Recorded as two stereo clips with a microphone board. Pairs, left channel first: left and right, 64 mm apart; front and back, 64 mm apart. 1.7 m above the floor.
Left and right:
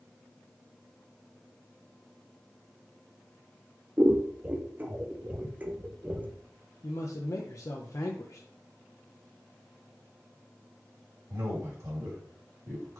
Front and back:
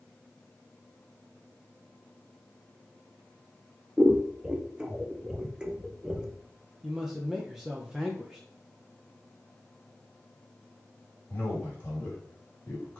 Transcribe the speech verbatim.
You must admit yourself vanquished. No, my thunder. You've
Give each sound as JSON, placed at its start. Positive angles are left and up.
{"t": 4.0, "sound": "scissors", "azimuth_deg": -115, "distance_m": 0.6}
{"t": 6.8, "sound": "a man speaking", "azimuth_deg": 95, "distance_m": 0.6}
{"t": 11.3, "sound": "a man speaking", "azimuth_deg": -60, "distance_m": 3.0}